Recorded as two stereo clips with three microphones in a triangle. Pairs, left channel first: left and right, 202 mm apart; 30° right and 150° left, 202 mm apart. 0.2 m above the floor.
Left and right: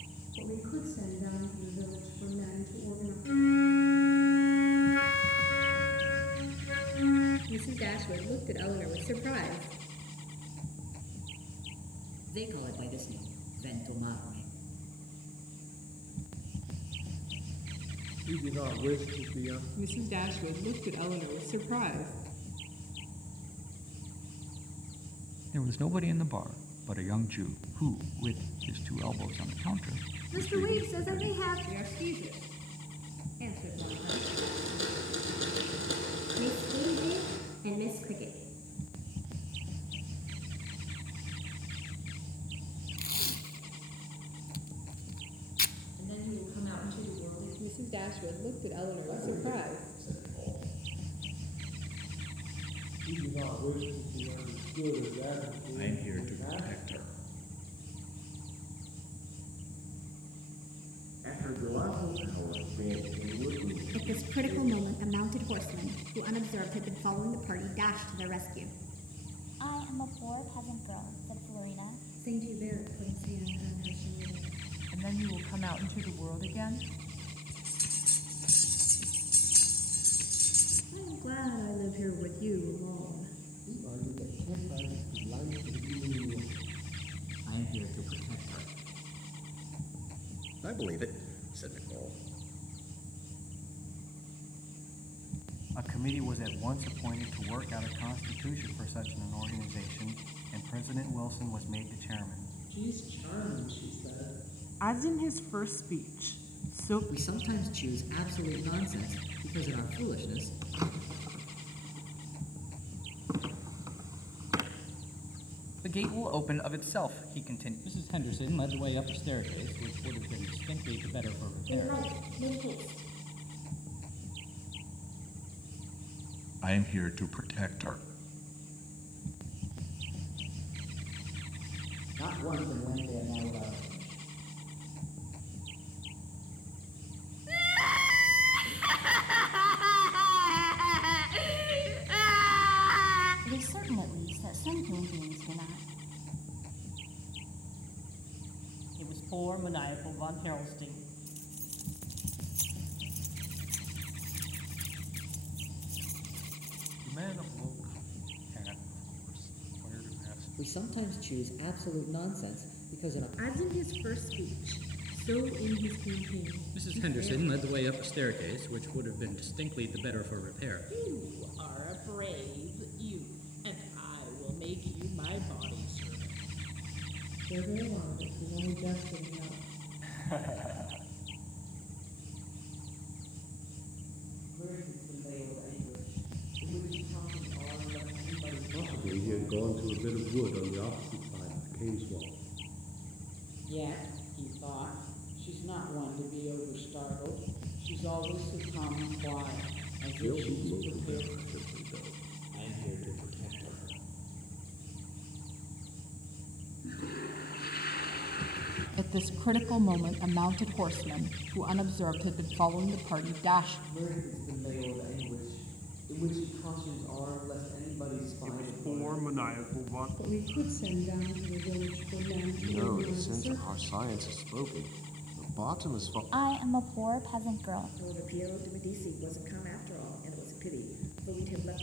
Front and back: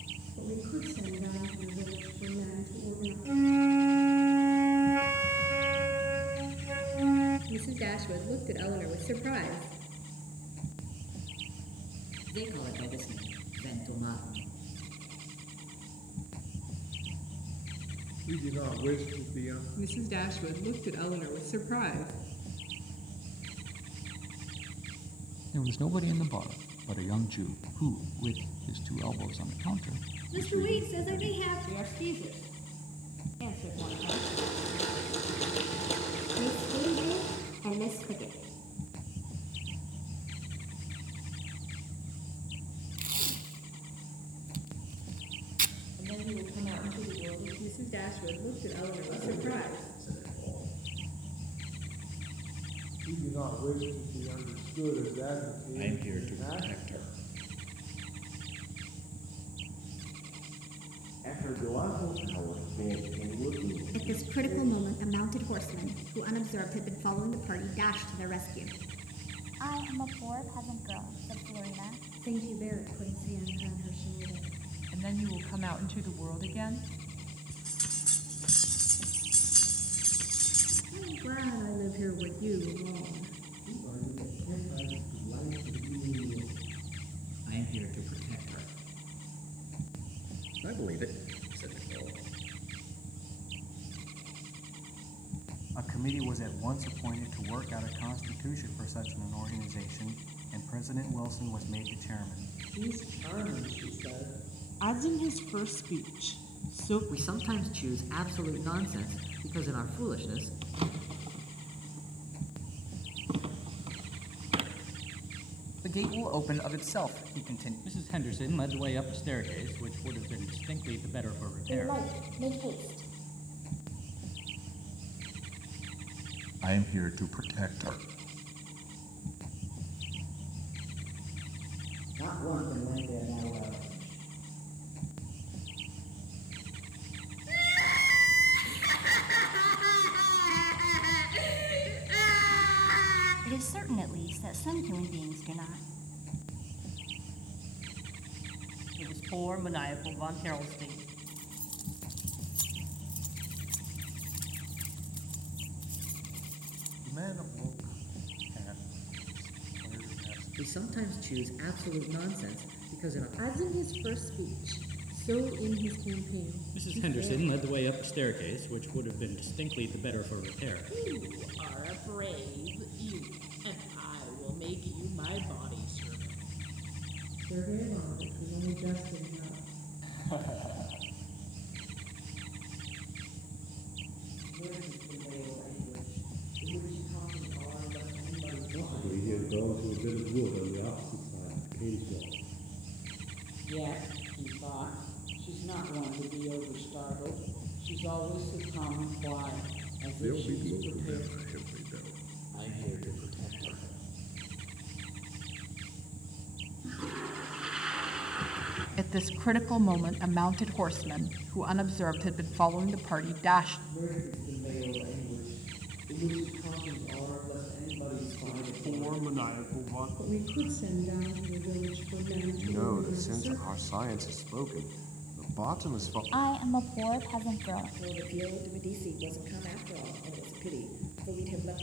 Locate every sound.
0.4 s a woman speaking: 115° left, 8 m
3.2 s a flute: 75° left, 0.6 m
7.5 s a woman speaking: 120° left, 4 m
12.3 s a man speaking: 55° right, 3 m
18.3 s a man speaking: 20° right, 3 m
19.8 s a woman speaking: 50° right, 2 m
25.5 s a man speaking: 20° right, 1.0 m
30.3 s a woman speaking: 15° left, 2.5 m
31.7 s a woman speaking: 85° right, 1.9 m
33.8 s a blender: 85° right, 5.5 m
36.4 s a woman speaking: 105° right, 2.5 m
43.0 s tape being pulled: 115° left, 0.7 m
46.0 s a woman speaking: 95° left, 8.5 m
47.6 s a woman speaking: 25° right, 4.5 m
49.1 s a man speaking: 25° right, 9 m
53.1 s a man speaking: 40° left, 7.5 m
55.8 s a man speaking: 105° left, 3.5 m
61.2 s a man speaking: 75° right, 9.5 m
63.9 s a woman speaking: 55° right, 2 m
69.6 s a woman speaking: 95° left, 1.6 m
72.2 s a woman speaking: 125° right, 3.5 m
74.9 s a woman speaking: 40° left, 1.4 m
77.5 s a bell: 55° left, 1.1 m
80.9 s a woman speaking: 125° left, 2.5 m
83.7 s a man speaking: 25° right, 8 m
87.5 s a man speaking: 155° left, 2.5 m
90.6 s a man speaking: straight behind, 2.5 m
95.8 s a man speaking: 25° left, 1.4 m
102.7 s a woman speaking: 75° left, 7 m
104.8 s a woman speaking: 15° left, 1.4 m
107.1 s a man speaking: 65° left, 2.5 m
110.6 s a drawer: 160° right, 1.2 m
115.8 s a man speaking: 20° left, 1.2 m
117.8 s a man speaking: 55° left, 1.1 m
121.7 s a woman speaking: 85° left, 7.5 m
126.6 s a man speaking: 170° left, 1.0 m
132.2 s a man speaking: 20° left, 9.5 m
137.5 s crying: 5° right, 2 m
143.4 s a woman speaking: 120° right, 1.7 m
149.0 s a man speaking: 55° left, 1.8 m
151.3 s keys jangling: 75° right, 0.9 m
157.0 s a man speaking: 165° right, 1.7 m
160.6 s a man speaking: 150° left, 3 m
163.4 s a woman speaking: 80° left, 3 m
166.8 s a man speaking: 75° right, 1.9 m
170.9 s a woman speaking: 150° right, 3 m
177.4 s a woman speaking: 135° left, 5 m
180.0 s laughter: 15° left, 1.5 m
184.5 s a man speaking: 25° left, 10 m
188.7 s a man speaking: 5° left, 3 m
193.7 s a woman speaking: 30° left, 7.5 m
200.2 s a man speaking: 145° left, 2.5 m
202.5 s a man speaking: 140° right, 7 m
206.8 s a toilet flushing: 65° left, 2.5 m
209.0 s a woman speaking: 130° right, 1.2 m
213.9 s a man speaking: 20° left, 6.5 m
218.4 s a man speaking: 165° right, 2.0 m
220.2 s a woman speaking: 130° left, 5 m
222.6 s a man speaking: 145° right, 1.5 m
226.3 s a woman speaking: 60° right, 1.0 m
228.0 s a woman speaking: 105° left, 4 m